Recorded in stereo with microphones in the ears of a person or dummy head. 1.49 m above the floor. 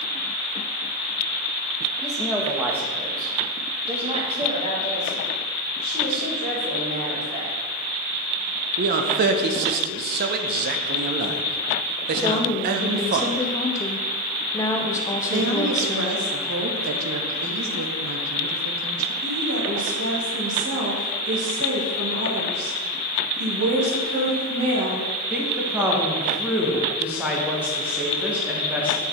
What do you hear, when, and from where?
2.0 s a woman speaking: centre (ahead or behind), 1.3 m; by 7.5 s 60° right (ahead or behind), 3.5 m
8.8 s a man speaking: 55° right (ahead or behind), 0.8 m
12.2 s a woman speaking: 15° left (ahead or behind), 0.7 m
15.3 s a woman speaking: 70° right (ahead or behind), 1.1 m
19.2 s a woman speaking: 60° right (ahead or behind), 2 m
25.3 s a woman speaking: 5° right (ahead or behind), 1.0 m